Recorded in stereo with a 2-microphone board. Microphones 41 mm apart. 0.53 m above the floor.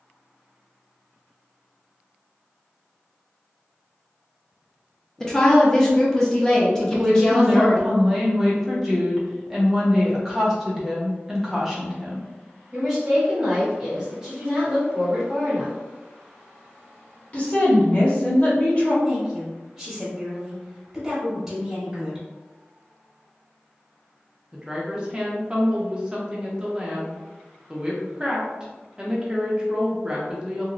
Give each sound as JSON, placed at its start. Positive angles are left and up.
{"t": 5.2, "sound": "a woman speaking", "side_deg": 15, "distance_m": 0.7}
{"t": 6.8, "sound": "a woman speaking", "side_deg": -5, "distance_m": 0.9}
{"t": 12.7, "sound": "a woman speaking", "side_deg": -10, "distance_m": 1.4}
{"t": 17.3, "sound": "a woman speaking", "side_deg": 30, "distance_m": 1.1}
{"t": 19.0, "sound": "a woman speaking", "side_deg": 0, "distance_m": 1.4}
{"t": 24.5, "sound": "a woman speaking", "side_deg": -20, "distance_m": 0.6}